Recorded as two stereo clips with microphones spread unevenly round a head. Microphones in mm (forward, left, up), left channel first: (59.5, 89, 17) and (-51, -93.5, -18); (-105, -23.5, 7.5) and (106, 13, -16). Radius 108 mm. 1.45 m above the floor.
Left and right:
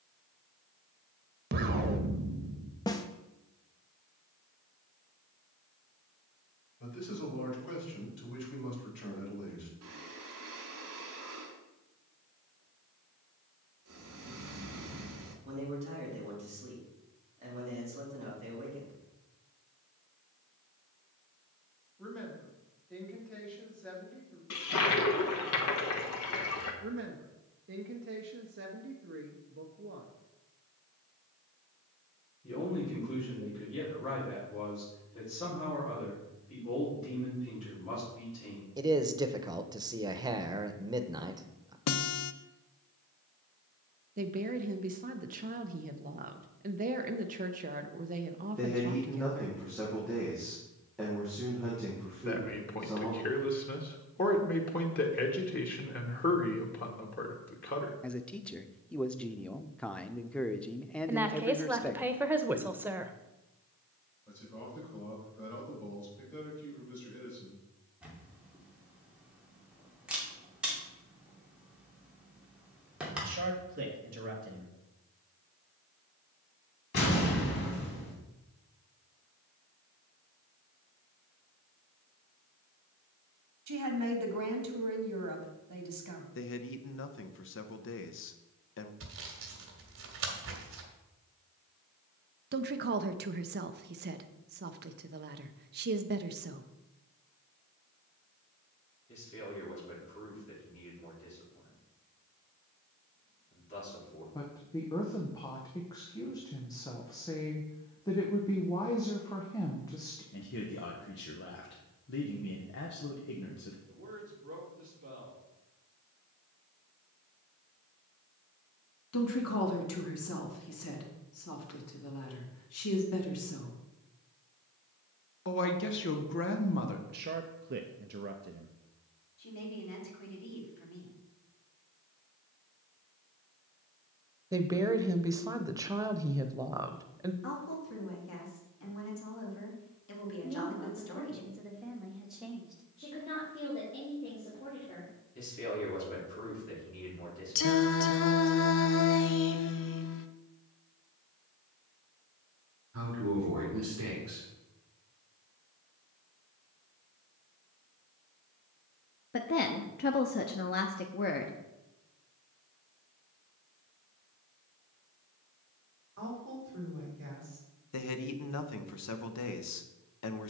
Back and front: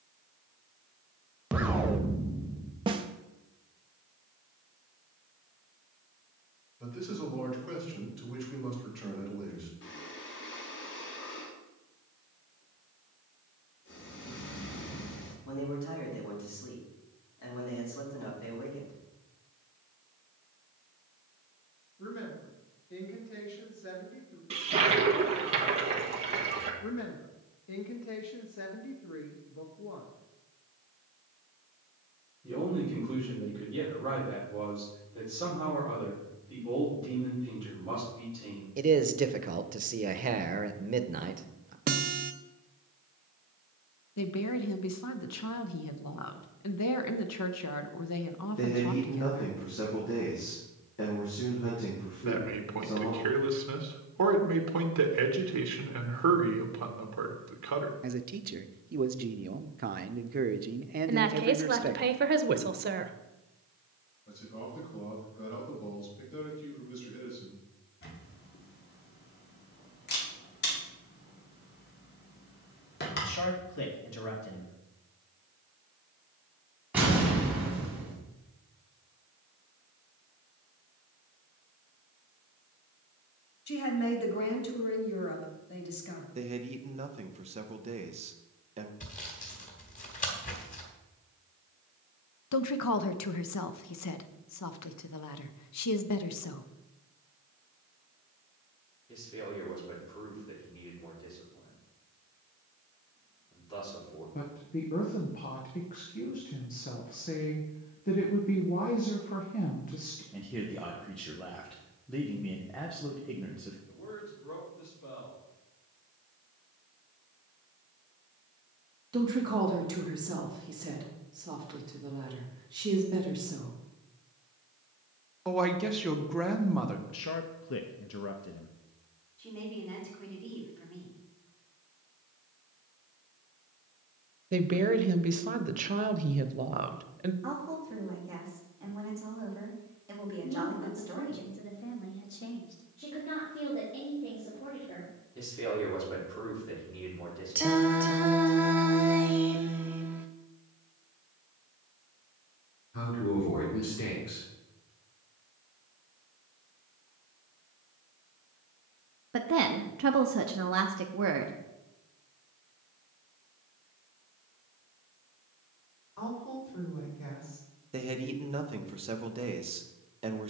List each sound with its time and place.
1.5 s an explosion: 80° right, 0.9 m
2.9 s a snare drum: 60° left, 0.8 m
6.8 s a man speaking: 100° left, 4.5 m
9.8 s breathing: 145° right, 1.5 m
15.4 s a man speaking: straight behind, 4 m
22.0 s a woman speaking: 145° left, 2.5 m
24.5 s a toilet flushing: 75° left, 1.4 m
26.8 s a woman speaking: 155° right, 0.9 m
32.4 s a man speaking: 120° left, 4 m
38.8 s a man speaking: 45° right, 0.7 m
41.9 s a guitar: 65° left, 0.6 m
44.2 s a woman speaking: 175° right, 0.9 m
48.6 s a man speaking: 150° left, 1.9 m
52.2 s a man speaking: 10° left, 1.1 m
58.0 s a man speaking: 30° right, 0.6 m
61.1 s a woman speaking: 35° right, 0.8 m
64.3 s a man speaking: 140° left, 4.5 m
68.0 s a camera shutter: 150° left, 2 m
73.2 s a man speaking: 170° right, 2.5 m
76.9 s an explosion: 95° left, 3.5 m
83.7 s a woman speaking: 130° right, 2 m
86.3 s a man speaking: 75° left, 0.7 m
89.0 s sawing: 135° right, 1.7 m
92.5 s a woman speaking: 170° right, 0.7 m
99.1 s a man speaking: 120° left, 4.5 m
104.3 s a woman speaking: 135° left, 1.0 m
110.3 s a man speaking: 100° left, 1.1 m
113.9 s a man speaking: 175° right, 3.5 m
119.1 s a woman speaking: 80° left, 2.5 m
125.5 s a woman speaking: 100° left, 1.2 m
127.1 s a man speaking: 150° right, 0.6 m
129.4 s a woman speaking: 110° left, 3.5 m
134.5 s a woman speaking: 45° right, 0.7 m
137.4 s a woman speaking: 85° left, 3 m
140.4 s a woman speaking: 150° left, 1.9 m
143.0 s a woman speaking: 125° left, 3 m
145.3 s a man speaking: 115° left, 4 m
147.6 s singing: 85° left, 0.6 m
152.9 s a man speaking: 150° right, 3 m
159.3 s a woman speaking: 10° left, 0.7 m
166.2 s a woman speaking: 160° right, 4.5 m
167.9 s a man speaking: 75° left, 1.0 m